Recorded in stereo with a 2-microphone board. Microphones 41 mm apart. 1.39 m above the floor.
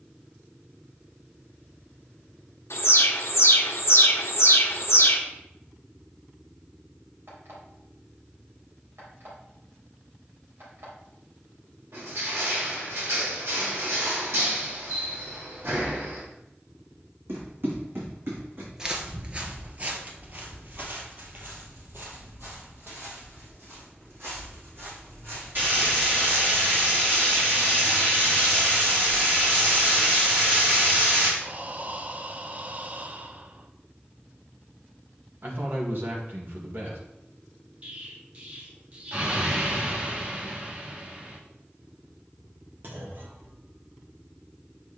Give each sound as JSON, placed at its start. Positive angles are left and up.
{"t": 2.7, "sound": "an alarm", "side_deg": 80, "distance_m": 1.2}
{"t": 7.3, "sound": "an alarm clock", "side_deg": -75, "distance_m": 4.0}
{"t": 11.9, "sound": "crushing", "side_deg": -75, "distance_m": 3.0}
{"t": 17.3, "sound": "running footsteps", "side_deg": -65, "distance_m": 4.0}
{"t": 18.8, "sound": "footsteps", "side_deg": -20, "distance_m": 1.4}
{"t": 25.6, "sound": "frying", "side_deg": -50, "distance_m": 3.5}
{"t": 31.4, "sound": "breathing", "side_deg": -40, "distance_m": 0.6}
{"t": 35.4, "sound": "a man speaking", "side_deg": -50, "distance_m": 2.0}
{"t": 37.8, "sound": "an explosion", "side_deg": -35, "distance_m": 1.3}
{"t": 42.8, "sound": "a clunk", "side_deg": -60, "distance_m": 1.4}